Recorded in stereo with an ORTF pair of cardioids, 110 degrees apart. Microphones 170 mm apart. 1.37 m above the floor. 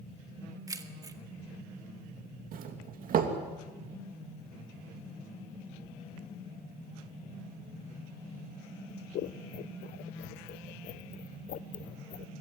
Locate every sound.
0.7 s keys jangling: 20° right, 1.9 m
2.5 s a doorbell: 60° right, 3 m
8.9 s scissors: 60° left, 0.7 m